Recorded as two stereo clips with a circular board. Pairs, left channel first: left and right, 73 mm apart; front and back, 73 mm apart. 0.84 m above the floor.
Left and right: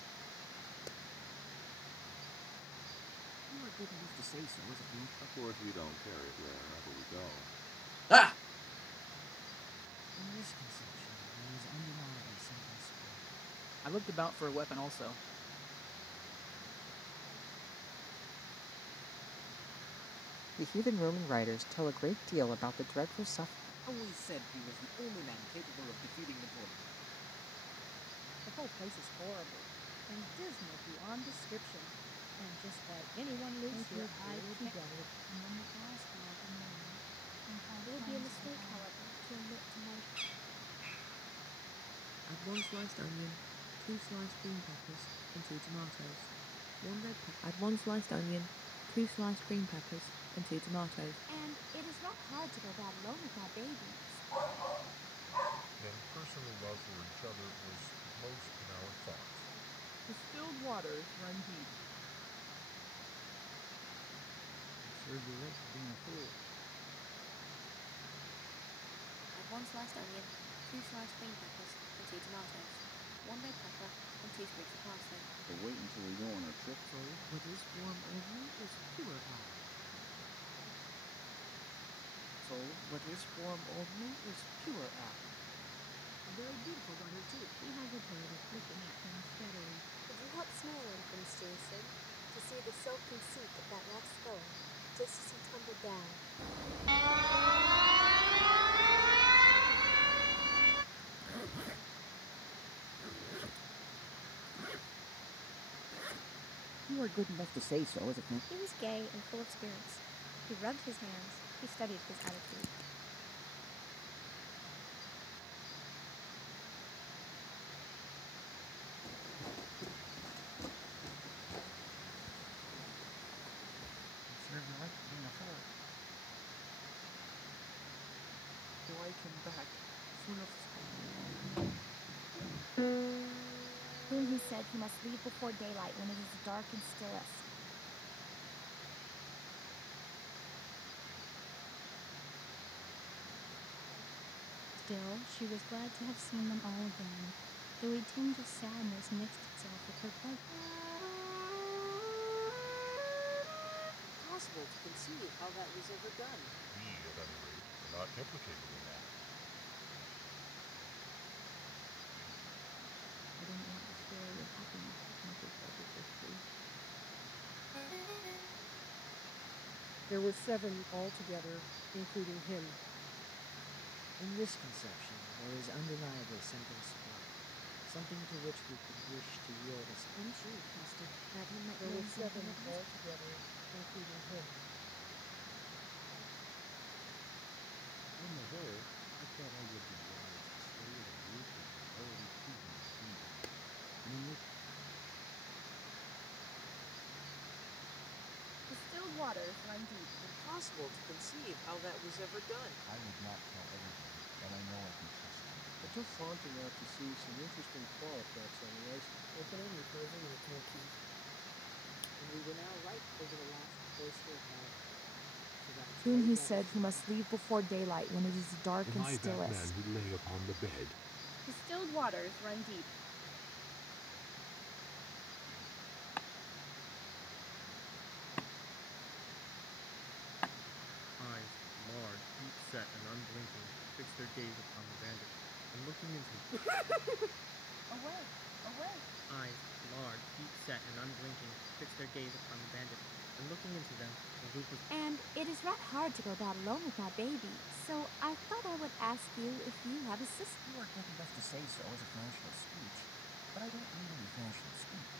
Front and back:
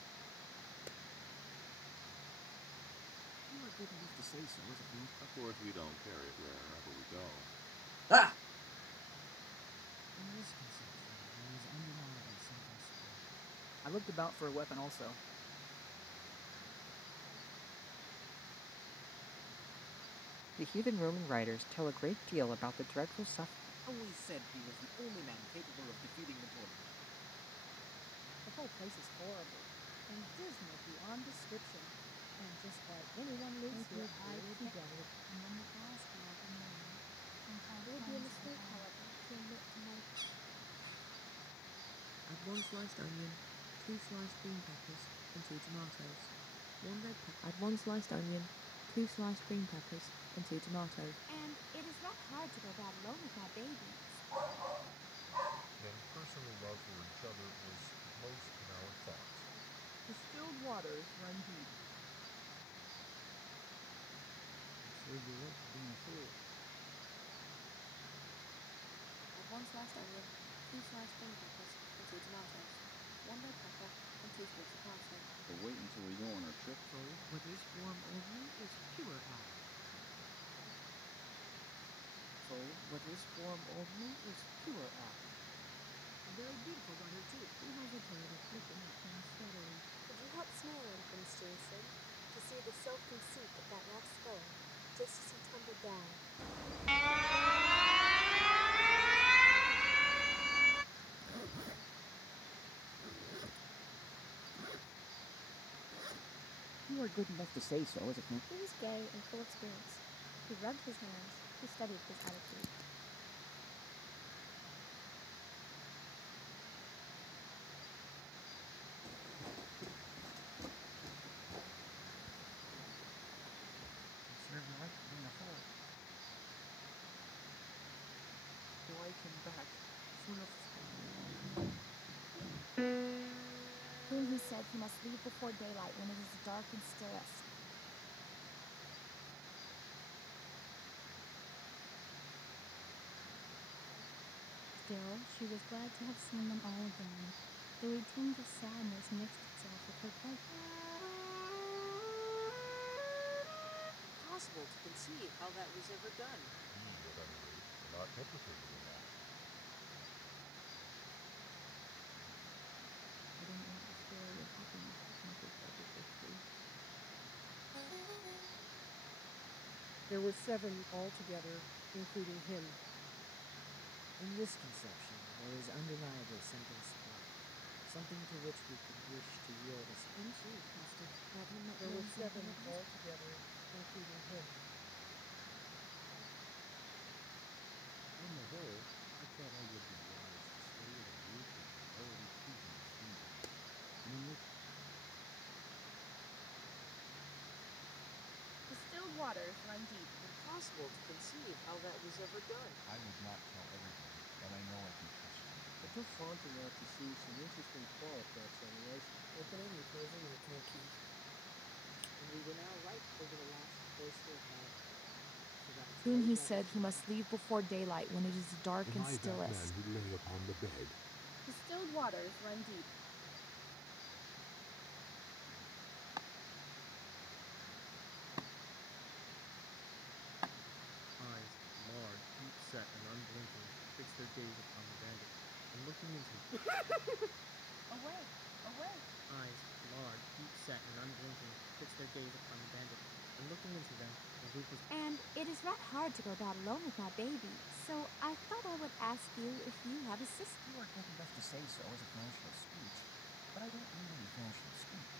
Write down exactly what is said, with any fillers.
You're not good enough to say so, is it not? Of course we don't carry it wherever we go. Ah! In this conception, there is undeniably something special. I looked about for a weapon also. The heathen Roman writers tell a great deal about the dreadful suffering. Always said he was the only man capable of defeating Napoleon. The whole place is horrible, and dismal beyond description. And just about anyone lives here, I would be together among the past like a man. It would be a mistake, however, to admit to my... Add one sliced onion, two sliced green peppers, and two tomatoes. One red pepper. Add one sliced onion, two sliced green peppers, and two tomatoes. And it is not hard to go that alone with my babies. Then personal love for each other was most in our thoughts. Distilled waters run deep. Serve you right for being a fool. Add one sliced onion, two sliced green peppers, and two tomatoes. One red pepper, and two sprigs of parsley. So wait until we go on our trip, Chloe. What is warm over is pure iron. So what is warm over me is pure iron. And very beautiful down here too. He hesitated, looking at him steadily. Could you help smiling, Prince Jason, to see the self-conceit of that last skull, just as he tumbled down? You are good enough to say so, is it not? He was gay and full of spirits. He rubbed his hands. He studied his attitude. Serve you right for being a fool. So I came back full of... Then he said he must leave before daylight when it is dark and stillest. Still, she was glad to have seen them all again, though a tinge of sadness mixed itself with her pleasure. Possible to conceive how that was ever done. We, at any rate, are not implicated in that. I don't want the story of happiness as much as that is history. There were seven altogether, including him. In this conception, there is undeniably something small, something to which we could wish to yield us. Untrue, Master. Have you met there were seven altogether, including him. On the whole, I thought I would be wise to stay with a group of already proven kingdom, and in which distilled waters run deep. Impossible to conceive how that was ever done. I would not tell everything, but I know I can trust you. I took Fontaine out to see some interesting fall effects on the ice, opening and closing the canteen. And we were now right over the last oyster hall. Soon he said he must leave before daylight when it is dark and stillest. Am I that man who lay upon the bed? Distilled waters run deep. Set and unblinking, fixed their gaze upon the bandit, and looking into away, away. Eyes, large, deep set and unblinking, fixed their gaze upon the bandit, and looking into them, the roof was... And it is rather hard to go about alone with my baby, so I thought I would ask you if you have a sister. You are good enough to say so as a fashionable speech, but I don't need any fashionable speech.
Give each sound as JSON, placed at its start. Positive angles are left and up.
{"t": 0.9, "sound": "a clap", "azimuth_deg": 115}
{"t": 3.5, "sound": "a man speaking", "azimuth_deg": -40}
{"t": 5.2, "sound": "a man speaking", "azimuth_deg": 115}
{"t": 8.1, "sound": "a shout", "azimuth_deg": 170}
{"t": 10.2, "sound": "a man speaking", "azimuth_deg": 175}
{"t": 13.8, "sound": "a man speaking", "azimuth_deg": 15}
{"t": 20.6, "sound": "a man speaking", "azimuth_deg": 65}
{"t": 23.7, "sound": "a man speaking", "azimuth_deg": 130}
{"t": 28.5, "sound": "a woman speaking", "azimuth_deg": -15}
{"t": 33.7, "sound": "a woman speaking", "azimuth_deg": -165}
{"t": 35.3, "sound": "a woman speaking", "azimuth_deg": -120}
{"t": 37.9, "sound": "a woman speaking", "azimuth_deg": 0}
{"t": 40.1, "sound": "a bird", "azimuth_deg": -165}
{"t": 42.3, "sound": "a woman speaking", "azimuth_deg": -135}
{"t": 47.4, "sound": "a woman speaking", "azimuth_deg": 25}
{"t": 51.3, "sound": "a woman speaking", "azimuth_deg": -50}
{"t": 54.3, "sound": "a shout", "azimuth_deg": 135}
{"t": 55.8, "sound": "a man speaking", "azimuth_deg": -140}
{"t": 60.1, "sound": "a woman speaking", "azimuth_deg": -155}
{"t": 64.8, "sound": "a man speaking", "azimuth_deg": 170}
{"t": 69.3, "sound": "a woman speaking", "azimuth_deg": 0}
{"t": 75.5, "sound": "a man speaking", "azimuth_deg": -75}
{"t": 76.9, "sound": "a man speaking", "azimuth_deg": -105}
{"t": 82.4, "sound": "a man speaking", "azimuth_deg": 175}
{"t": 86.3, "sound": "a man speaking", "azimuth_deg": 130}
{"t": 87.6, "sound": "a woman speaking", "azimuth_deg": -165}
{"t": 90.1, "sound": "a woman speaking", "azimuth_deg": 135}
{"t": 96.4, "sound": "an alarm", "azimuth_deg": -95}
{"t": 100.9, "sound": "a zipper", "azimuth_deg": -155}
{"t": 106.9, "sound": "a man speaking", "azimuth_deg": -35}
{"t": 108.5, "sound": "a woman speaking", "azimuth_deg": 5}
{"t": 112.2, "sound": "a crack", "azimuth_deg": 145}
{"t": 119.0, "sound": "footsteps", "azimuth_deg": 130}
{"t": 124.3, "sound": "a man speaking", "azimuth_deg": -135}
{"t": 128.9, "sound": "a man speaking", "azimuth_deg": -45}
{"t": 130.8, "sound": "a sliding door", "azimuth_deg": 180}
{"t": 132.8, "sound": "a piano", "azimuth_deg": 100}
{"t": 134.1, "sound": "a woman speaking", "azimuth_deg": -25}
{"t": 144.8, "sound": "a woman speaking", "azimuth_deg": 10}
{"t": 150.5, "sound": "a flute", "azimuth_deg": -65}
{"t": 154.0, "sound": "a woman speaking", "azimuth_deg": 90}
{"t": 156.7, "sound": "a man speaking", "azimuth_deg": -10}
{"t": 163.4, "sound": "a woman speaking", "azimuth_deg": -175}
{"t": 167.7, "sound": "a ringtone", "azimuth_deg": -160}
{"t": 170.1, "sound": "a woman speaking", "azimuth_deg": 45}
{"t": 174.2, "sound": "a man speaking", "azimuth_deg": 160}
{"t": 180.2, "sound": "a woman speaking", "azimuth_deg": -170}
{"t": 181.8, "sound": "a woman speaking", "azimuth_deg": -65}
{"t": 188.2, "sound": "a man speaking", "azimuth_deg": 120}
{"t": 193.4, "sound": "a clap", "azimuth_deg": 20}
{"t": 198.7, "sound": "a woman speaking", "azimuth_deg": -100}
{"t": 200.2, "sound": "a woman speaking", "azimuth_deg": -5}
{"t": 202.9, "sound": "a man speaking", "azimuth_deg": -65}
{"t": 205.8, "sound": "a man speaking", "azimuth_deg": -5}
{"t": 209.4, "sound": "keys jangling", "azimuth_deg": 120}
{"t": 212.2, "sound": "a man speaking", "azimuth_deg": 135}
{"t": 216.1, "sound": "a woman speaking", "azimuth_deg": -95}
{"t": 218.8, "sound": "a man speaking", "azimuth_deg": -15}
{"t": 221.5, "sound": "a woman speaking", "azimuth_deg": 15}
{"t": 226.2, "sound": "a clap", "azimuth_deg": 155}
{"t": 231.2, "sound": "a man speaking", "azimuth_deg": 155}
{"t": 236.5, "sound": "laughter", "azimuth_deg": -125}
{"t": 237.9, "sound": "a woman speaking", "azimuth_deg": -130}
{"t": 239.3, "sound": "a man speaking", "azimuth_deg": 160}
{"t": 244.9, "sound": "a woman speaking", "azimuth_deg": -40}
{"t": 250.7, "sound": "a man speaking", "azimuth_deg": -40}